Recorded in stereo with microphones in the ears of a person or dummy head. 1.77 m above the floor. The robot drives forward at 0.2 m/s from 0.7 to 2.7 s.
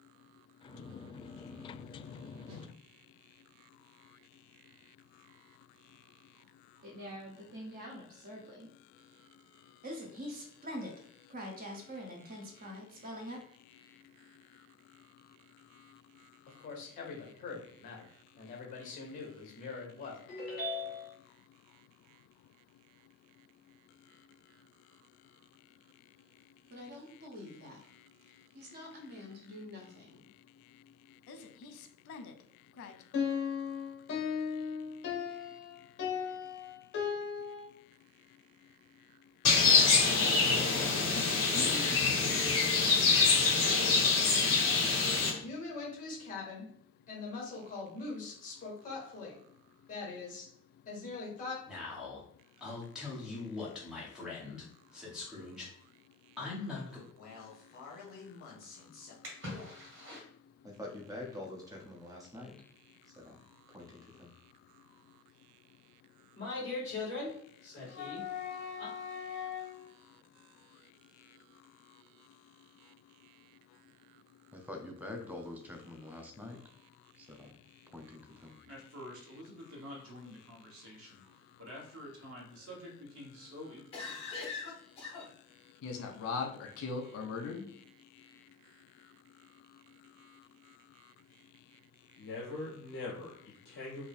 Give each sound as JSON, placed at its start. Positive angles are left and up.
{"t": 2.5, "sound": "a whoosh", "side_deg": -75, "distance_m": 1.0}
{"t": 6.8, "sound": "a woman speaking", "side_deg": -50, "distance_m": 0.6}
{"t": 9.8, "sound": "a woman speaking", "side_deg": -50, "distance_m": 0.8}
{"t": 16.5, "sound": "a man speaking", "side_deg": 45, "distance_m": 1.2}
{"t": 20.3, "sound": "a ringtone", "side_deg": 55, "distance_m": 1.6}
{"t": 26.7, "sound": "a woman speaking", "side_deg": -60, "distance_m": 0.8}
{"t": 31.3, "sound": "a woman speaking", "side_deg": 70, "distance_m": 0.6}
{"t": 33.1, "sound": "a piano", "side_deg": 60, "distance_m": 0.9}
{"t": 39.5, "sound": "a bird", "side_deg": 40, "distance_m": 2.5}
{"t": 45.4, "sound": "a woman speaking", "side_deg": 45, "distance_m": 1.3}
{"t": 51.7, "sound": "a man speaking", "side_deg": -5, "distance_m": 1.1}
{"t": 57.1, "sound": "a man speaking", "side_deg": 45, "distance_m": 1.8}
{"t": 59.2, "sound": "a splash", "side_deg": -65, "distance_m": 1.6}
{"t": 60.6, "sound": "a man speaking", "side_deg": -25, "distance_m": 0.9}
{"t": 66.3, "sound": "a man speaking", "side_deg": 35, "distance_m": 2.5}
{"t": 67.9, "sound": "a flute", "side_deg": 60, "distance_m": 1.0}
{"t": 74.5, "sound": "a man speaking", "side_deg": -5, "distance_m": 0.6}
{"t": 78.7, "sound": "a man speaking", "side_deg": -90, "distance_m": 1.3}
{"t": 83.9, "sound": "a cough", "side_deg": 30, "distance_m": 1.8}
{"t": 85.8, "sound": "a man speaking", "side_deg": 70, "distance_m": 0.9}
{"t": 92.2, "sound": "a man speaking", "side_deg": 70, "distance_m": 2.5}